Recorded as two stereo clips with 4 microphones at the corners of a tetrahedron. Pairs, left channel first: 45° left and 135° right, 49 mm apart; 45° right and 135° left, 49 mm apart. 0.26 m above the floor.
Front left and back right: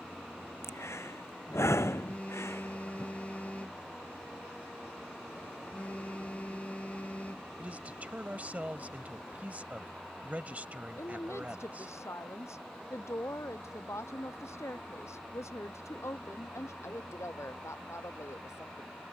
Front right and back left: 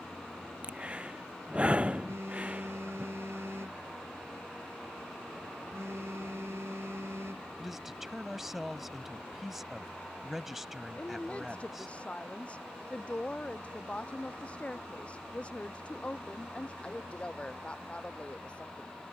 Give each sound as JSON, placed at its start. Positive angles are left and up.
{"t": 0.6, "sound": "breathing", "azimuth_deg": 70}
{"t": 2.0, "sound": "a phone buzzing", "azimuth_deg": 105}
{"t": 7.6, "sound": "a man speaking", "azimuth_deg": -145}
{"t": 11.0, "sound": "a woman speaking", "azimuth_deg": 20}
{"t": 16.8, "sound": "a woman speaking", "azimuth_deg": 25}